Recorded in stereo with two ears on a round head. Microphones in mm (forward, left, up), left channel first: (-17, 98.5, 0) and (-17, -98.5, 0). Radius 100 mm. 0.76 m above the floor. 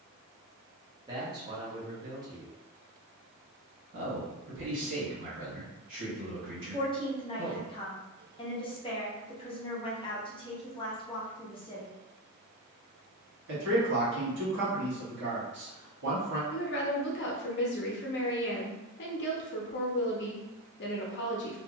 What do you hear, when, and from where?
1.1 s a man speaking: 20° right (ahead or behind), 1.0 m
3.9 s a man speaking: 65° right (ahead or behind), 1.9 m
6.6 s a woman speaking: 25° left (ahead or behind), 0.7 m
13.5 s a man speaking: 55° right (ahead or behind), 1.6 m
16.5 s a woman speaking: 50° left (ahead or behind), 0.7 m